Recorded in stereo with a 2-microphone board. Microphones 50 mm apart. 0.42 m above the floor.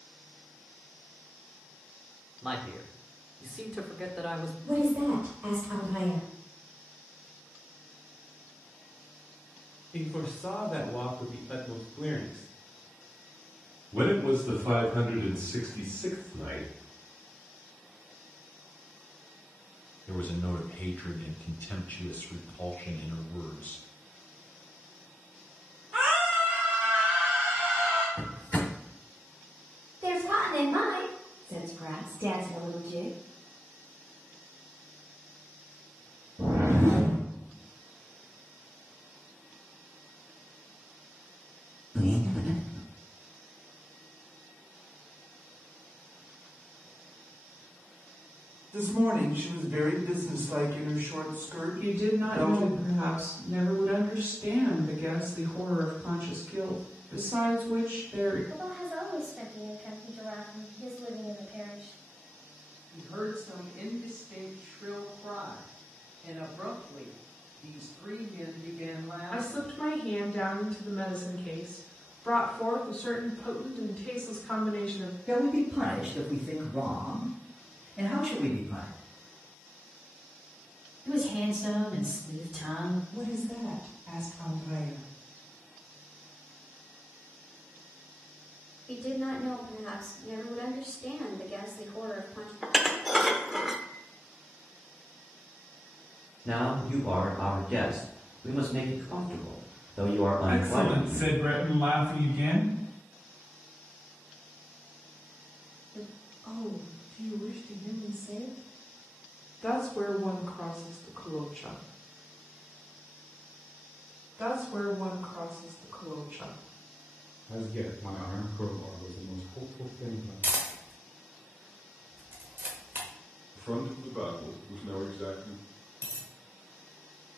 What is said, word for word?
My dear, you seem to forget that I was... What is that? asked Ampaya. He foresaw that walk with the utmost clearness. When it was the five hundred sixty-sixth night, there was a note of hatred and contemptuous repulsion in her words. There's rotten in mine, said Scraps, dancing a little jig. This morning she was very businesslike in her short skirt. He did not know, perhaps, never would understand the ghastly horror of conscious guilt, besides which there... Papa has always spent the income he derived from his living in the parish. He heard some indistinct shrill cry, and abruptly these three men began laughing. I slipped my hand down into the medicine case, brought forth a certain potent and tasteless combination of... Shall we be punished if we think wrong? And how should we be punished? It was handsome and smooth tongue. What is that? asked Andrea. He did not know, perhaps, never would understand the ghastly horror of punishment. Now you are our guest. We must make it comfortable, though you are uninvited. Excellent, said Breton, laughing again. Oh. Do you wish to hear me say it? That's where one crosses the Kolocha. That's where one crosses the Kolocha. As yet, my iron crowbar was the most hopeful thing. The front of the battle was now exactly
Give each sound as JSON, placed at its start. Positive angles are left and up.
{"t": 2.4, "sound": "a man speaking", "side_deg": -5, "distance_m": 0.8}
{"t": 4.6, "sound": "a woman speaking", "side_deg": -40, "distance_m": 2.0}
{"t": 9.9, "sound": "a man speaking", "side_deg": 20, "distance_m": 0.9}
{"t": 13.9, "sound": "a man speaking", "side_deg": -60, "distance_m": 2.5}
{"t": 20.1, "sound": "a man speaking", "side_deg": 30, "distance_m": 0.8}
{"t": 25.9, "sound": "a scream", "side_deg": -30, "distance_m": 1.6}
{"t": 28.2, "sound": "a drawer", "side_deg": 35, "distance_m": 0.8}
{"t": 30.0, "sound": "a woman speaking", "side_deg": -55, "distance_m": 1.4}
{"t": 36.4, "sound": "a whoosh", "side_deg": -80, "distance_m": 1.1}
{"t": 42.0, "sound": "breathing", "side_deg": -10, "distance_m": 2.0}
{"t": 48.7, "sound": "a woman speaking", "side_deg": -45, "distance_m": 1.2}
{"t": 51.8, "sound": "a woman speaking", "side_deg": -45, "distance_m": 2.0}
{"t": 58.5, "sound": "a woman speaking", "side_deg": -20, "distance_m": 1.6}
{"t": 62.9, "sound": "a woman speaking", "side_deg": -45, "distance_m": 1.9}
{"t": 69.3, "sound": "a woman speaking", "side_deg": 20, "distance_m": 1.1}
{"t": 75.3, "sound": "a man speaking", "side_deg": -15, "distance_m": 2.0}
{"t": 81.0, "sound": "a woman speaking", "side_deg": -25, "distance_m": 2.0}
{"t": 83.1, "sound": "a woman speaking", "side_deg": -35, "distance_m": 2.0}
{"t": 88.9, "sound": "a woman speaking", "side_deg": 0, "distance_m": 1.1}
{"t": 92.6, "sound": "dishes clattering", "side_deg": -10, "distance_m": 0.6}
{"t": 96.5, "sound": "a man speaking", "side_deg": -10, "distance_m": 1.2}
{"t": 100.5, "sound": "a man speaking", "side_deg": -40, "distance_m": 2.0}
{"t": 105.9, "sound": "a woman speaking", "side_deg": 0, "distance_m": 1.4}
{"t": 109.6, "sound": "a woman speaking", "side_deg": 10, "distance_m": 0.7}
{"t": 114.4, "sound": "a woman speaking", "side_deg": -40, "distance_m": 2.0}
{"t": 117.5, "sound": "a man speaking", "side_deg": 5, "distance_m": 1.5}
{"t": 120.4, "sound": "a camera shutter", "side_deg": -45, "distance_m": 1.0}
{"t": 123.5, "sound": "a man speaking", "side_deg": -20, "distance_m": 1.6}
{"t": 126.0, "sound": "a dropped coin", "side_deg": 40, "distance_m": 1.2}